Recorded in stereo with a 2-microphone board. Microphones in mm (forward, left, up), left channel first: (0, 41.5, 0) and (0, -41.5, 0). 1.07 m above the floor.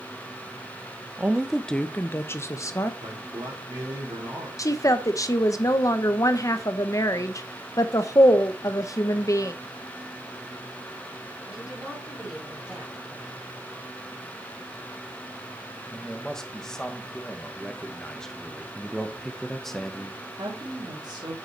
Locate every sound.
1.2 s a woman speaking: 20° right (ahead or behind), 0.5 m; by 2.9 s 40° left (ahead or behind), 1.0 m
3.0 s a man speaking: 65° right (ahead or behind), 2.5 m
4.6 s a woman speaking: 40° left (ahead or behind), 0.7 m
11.5 s a woman speaking: 15° right (ahead or behind), 5 m
15.9 s a man speaking: 10° left (ahead or behind), 1.3 m
18.8 s a man speaking: 5° left (ahead or behind), 0.9 m
20.4 s a woman speaking: 60° right (ahead or behind), 3 m